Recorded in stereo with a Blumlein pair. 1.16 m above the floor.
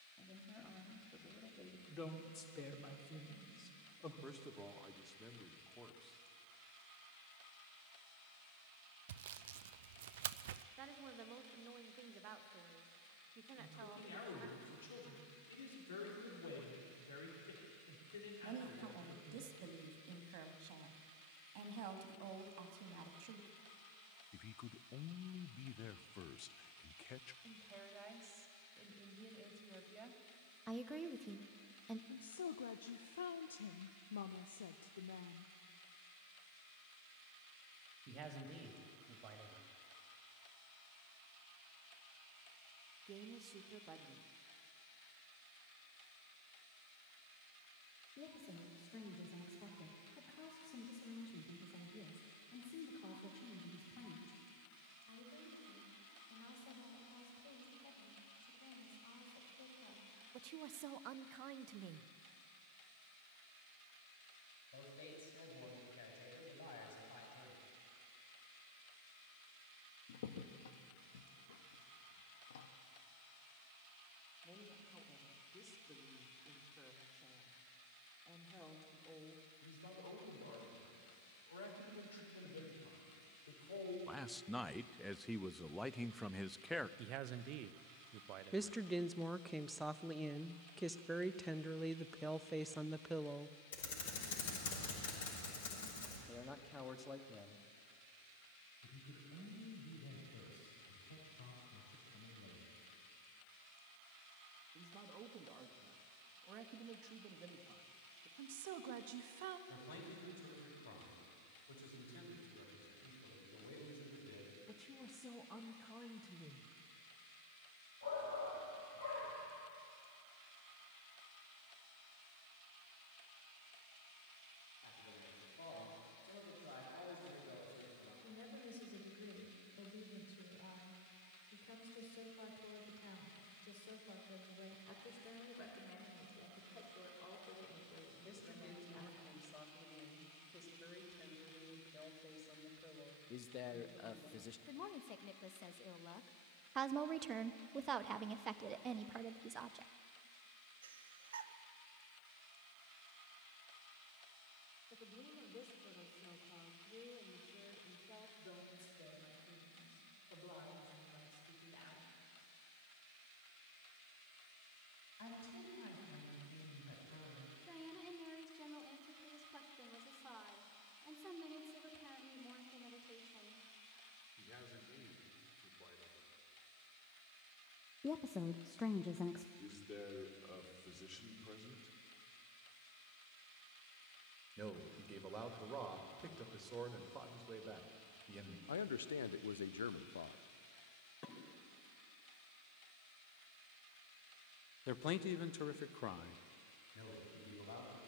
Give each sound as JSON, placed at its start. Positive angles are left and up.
{"t": 0.2, "sound": "a woman speaking", "azimuth_deg": 25, "distance_m": 3.0}
{"t": 1.9, "sound": "a woman speaking", "azimuth_deg": 30, "distance_m": 3.5}
{"t": 4.2, "sound": "a man speaking", "azimuth_deg": 0, "distance_m": 2.0}
{"t": 9.1, "sound": "sawing", "azimuth_deg": -55, "distance_m": 0.5}
{"t": 10.8, "sound": "a woman speaking", "azimuth_deg": -40, "distance_m": 1.7}
{"t": 13.6, "sound": "a man speaking", "azimuth_deg": 65, "distance_m": 4.0}
{"t": 18.4, "sound": "a woman speaking", "azimuth_deg": -45, "distance_m": 1.8}
{"t": 24.3, "sound": "a man speaking", "azimuth_deg": 35, "distance_m": 0.6}
{"t": 27.4, "sound": "a woman speaking", "azimuth_deg": -20, "distance_m": 2.5}
{"t": 30.7, "sound": "a woman speaking", "azimuth_deg": -5, "distance_m": 1.3}
{"t": 32.1, "sound": "a woman speaking", "azimuth_deg": 65, "distance_m": 0.5}
{"t": 38.1, "sound": "a man speaking", "azimuth_deg": -35, "distance_m": 1.9}
{"t": 43.1, "sound": "a woman speaking", "azimuth_deg": -25, "distance_m": 1.3}
{"t": 48.2, "sound": "a woman speaking", "azimuth_deg": 45, "distance_m": 3.5}
{"t": 55.1, "sound": "a woman speaking", "azimuth_deg": 65, "distance_m": 5.5}
{"t": 60.3, "sound": "a woman speaking", "azimuth_deg": -40, "distance_m": 0.8}
{"t": 64.7, "sound": "a man speaking", "azimuth_deg": 65, "distance_m": 6.5}
{"t": 70.1, "sound": "a crack", "azimuth_deg": 60, "distance_m": 1.2}
{"t": 74.4, "sound": "a woman speaking", "azimuth_deg": 10, "distance_m": 3.0}
{"t": 79.6, "sound": "a man speaking", "azimuth_deg": 65, "distance_m": 5.0}
{"t": 84.1, "sound": "a man speaking", "azimuth_deg": 0, "distance_m": 0.6}
{"t": 87.0, "sound": "a man speaking", "azimuth_deg": -40, "distance_m": 0.8}
{"t": 88.5, "sound": "a woman speaking", "azimuth_deg": -5, "distance_m": 0.7}
{"t": 93.7, "sound": "typing on a keyboard", "azimuth_deg": 60, "distance_m": 5.0}
{"t": 96.3, "sound": "a man speaking", "azimuth_deg": 15, "distance_m": 1.6}
{"t": 98.8, "sound": "a man speaking", "azimuth_deg": 65, "distance_m": 4.5}
{"t": 104.8, "sound": "a man speaking", "azimuth_deg": -30, "distance_m": 1.4}
{"t": 108.4, "sound": "a woman speaking", "azimuth_deg": -50, "distance_m": 1.2}
{"t": 109.7, "sound": "a man speaking", "azimuth_deg": 65, "distance_m": 6.0}
{"t": 114.7, "sound": "a woman speaking", "azimuth_deg": 5, "distance_m": 1.7}
{"t": 118.0, "sound": "a shout", "azimuth_deg": 70, "distance_m": 7.0}
{"t": 124.8, "sound": "a man speaking", "azimuth_deg": 70, "distance_m": 3.5}
{"t": 128.2, "sound": "a woman speaking", "azimuth_deg": 60, "distance_m": 4.0}
{"t": 134.9, "sound": "a woman speaking", "azimuth_deg": 45, "distance_m": 5.0}
{"t": 138.2, "sound": "a woman speaking", "azimuth_deg": 20, "distance_m": 4.0}
{"t": 143.3, "sound": "a man speaking", "azimuth_deg": 35, "distance_m": 1.0}
{"t": 144.7, "sound": "a woman speaking", "azimuth_deg": 40, "distance_m": 1.3}
{"t": 146.8, "sound": "a woman speaking", "azimuth_deg": -25, "distance_m": 1.0}
{"t": 150.8, "sound": "breathing", "azimuth_deg": -65, "distance_m": 0.7}
{"t": 154.9, "sound": "a woman speaking", "azimuth_deg": 40, "distance_m": 4.0}
{"t": 158.4, "sound": "a woman speaking", "azimuth_deg": 55, "distance_m": 5.5}
{"t": 165.2, "sound": "a woman speaking", "azimuth_deg": 65, "distance_m": 6.0}
{"t": 167.7, "sound": "a woman speaking", "azimuth_deg": 0, "distance_m": 3.0}
{"t": 174.4, "sound": "a man speaking", "azimuth_deg": 30, "distance_m": 4.0}
{"t": 178.0, "sound": "a woman speaking", "azimuth_deg": 15, "distance_m": 0.7}
{"t": 179.6, "sound": "a man speaking", "azimuth_deg": 20, "distance_m": 2.5}
{"t": 184.6, "sound": "a man speaking", "azimuth_deg": -20, "distance_m": 2.0}
{"t": 188.7, "sound": "a man speaking", "azimuth_deg": 70, "distance_m": 0.6}
{"t": 191.2, "sound": "dishes clattering", "azimuth_deg": 35, "distance_m": 3.5}
{"t": 194.9, "sound": "a man speaking", "azimuth_deg": 45, "distance_m": 0.9}
{"t": 196.9, "sound": "a man speaking", "azimuth_deg": 65, "distance_m": 6.0}